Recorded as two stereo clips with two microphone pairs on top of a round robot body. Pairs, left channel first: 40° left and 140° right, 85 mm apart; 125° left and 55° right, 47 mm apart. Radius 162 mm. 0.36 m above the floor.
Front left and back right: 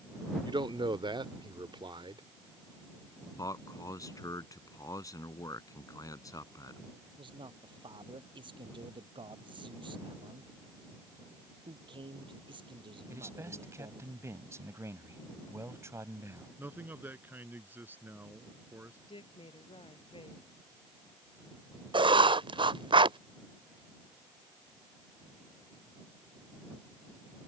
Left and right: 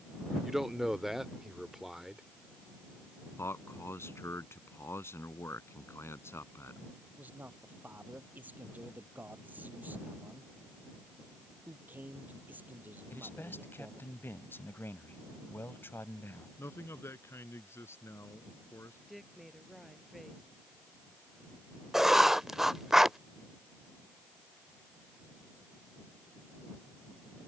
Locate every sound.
0.4 s a man speaking: 135° right
3.4 s a man speaking: 90° left
7.2 s a man speaking: 110° right
13.1 s a man speaking: 165° left
16.6 s a man speaking: 155° left
19.1 s a woman speaking: 30° left
21.9 s writing: 135° right